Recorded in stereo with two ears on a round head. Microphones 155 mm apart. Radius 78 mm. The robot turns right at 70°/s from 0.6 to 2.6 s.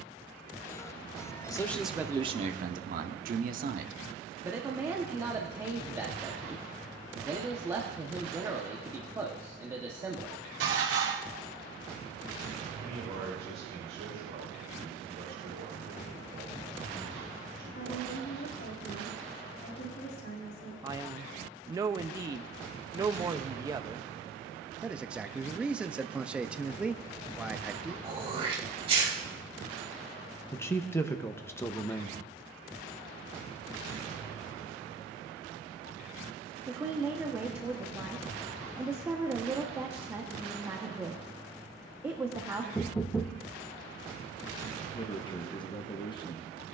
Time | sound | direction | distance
1.5 | a man speaking | 155° left | 0.9 m
4.4 | a man speaking | 15° right (ahead or behind) | 1.1 m
10.6 | dishes clattering | 75° right (ahead or behind) | 2.5 m
12.8 | a man speaking | 40° right (ahead or behind) | 4 m
17.7 | a woman speaking | 55° left (ahead or behind) | 3.5 m
20.8 | a man speaking | 20° right (ahead or behind) | 0.6 m
24.8 | a man speaking | 5° right (ahead or behind) | 0.6 m
28.0 | throat clearing | 35° right (ahead or behind) | 3.5 m
30.5 | a man speaking | 15° left (ahead or behind) | 0.7 m
36.7 | a woman speaking | 15° right (ahead or behind) | 1.1 m
42.8 | knocking | 10° left (ahead or behind) | 0.7 m
44.9 | a man speaking | 30° left (ahead or behind) | 1.0 m